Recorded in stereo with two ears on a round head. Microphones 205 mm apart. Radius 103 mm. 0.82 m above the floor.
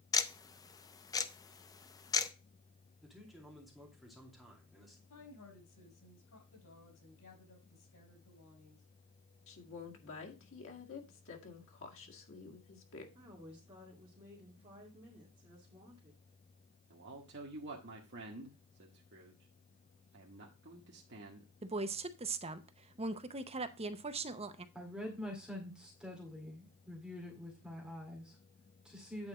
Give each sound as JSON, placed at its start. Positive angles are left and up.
{"t": 0.1, "sound": "ticking", "side_deg": 15, "distance_m": 0.5}
{"t": 3.0, "sound": "a man speaking", "side_deg": 0, "distance_m": 2.0}
{"t": 5.1, "sound": "a woman speaking", "side_deg": 70, "distance_m": 5.5}
{"t": 9.5, "sound": "a woman speaking", "side_deg": 65, "distance_m": 2.0}
{"t": 13.2, "sound": "a woman speaking", "side_deg": -25, "distance_m": 2.0}
{"t": 16.9, "sound": "a man speaking", "side_deg": -55, "distance_m": 1.1}
{"t": 21.6, "sound": "a woman speaking", "side_deg": -25, "distance_m": 0.6}
{"t": 24.8, "sound": "a woman speaking", "side_deg": -5, "distance_m": 1.9}